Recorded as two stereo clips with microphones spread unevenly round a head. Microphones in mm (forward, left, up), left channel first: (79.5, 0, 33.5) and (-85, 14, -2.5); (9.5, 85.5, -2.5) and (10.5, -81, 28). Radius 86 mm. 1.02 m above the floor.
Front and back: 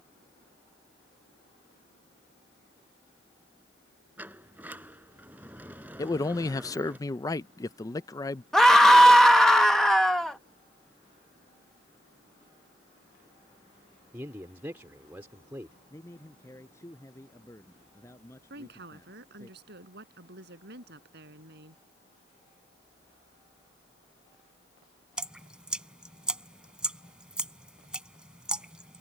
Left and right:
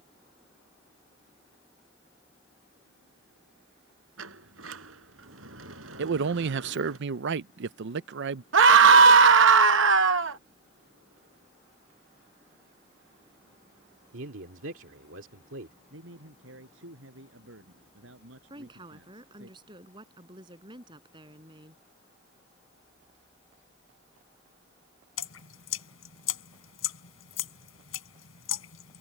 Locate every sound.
4.2 s a sliding door: 105° right
6.0 s a man speaking: 80° right
8.5 s a scream: 95° right
14.1 s a man speaking: 105° right
15.9 s a man speaking: 80° right
18.5 s a woman speaking: 155° right
25.2 s dripping: 90° left